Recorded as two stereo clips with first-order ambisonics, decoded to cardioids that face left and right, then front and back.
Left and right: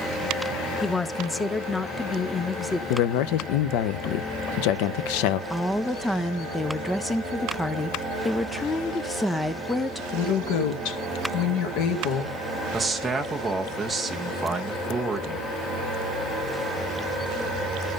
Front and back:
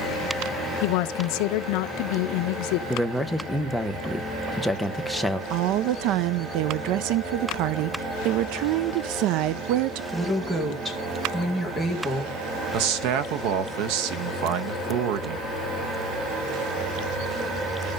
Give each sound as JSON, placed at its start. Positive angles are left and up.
{"t": 0.8, "sound": "a woman speaking", "azimuth_deg": 10, "distance_m": 0.6}
{"t": 2.9, "sound": "a man speaking", "azimuth_deg": 90, "distance_m": 0.8}
{"t": 5.5, "sound": "a woman speaking", "azimuth_deg": 175, "distance_m": 0.5}
{"t": 10.1, "sound": "a woman speaking", "azimuth_deg": 100, "distance_m": 1.9}
{"t": 12.7, "sound": "a man speaking", "azimuth_deg": -170, "distance_m": 1.1}